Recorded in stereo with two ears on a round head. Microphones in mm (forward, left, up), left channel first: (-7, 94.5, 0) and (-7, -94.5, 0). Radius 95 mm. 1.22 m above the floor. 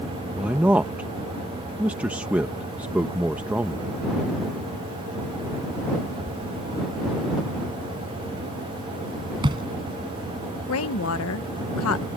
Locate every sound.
0.4 s a man speaking: 5° right (ahead or behind)
6.3 s a thud: 20° right (ahead or behind)
10.7 s a woman speaking: 70° left (ahead or behind)